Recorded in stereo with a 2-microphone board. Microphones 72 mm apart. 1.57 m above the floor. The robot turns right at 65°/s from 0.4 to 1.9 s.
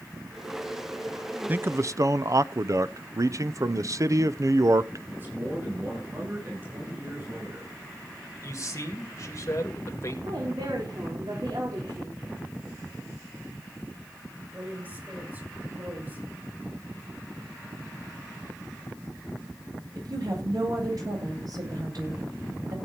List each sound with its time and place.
1.5 s a man speaking: 25° right (ahead or behind), 0.7 m; by 5.0 s 50° right (ahead or behind), 0.7 m
5.1 s a man speaking: 30° right (ahead or behind), 10 m
8.4 s a man speaking: 45° left (ahead or behind), 2.5 m
10.2 s a woman speaking: 75° right (ahead or behind), 4.5 m
14.5 s a woman speaking: 25° right (ahead or behind), 7 m
19.9 s a woman speaking: 60° right (ahead or behind), 8.5 m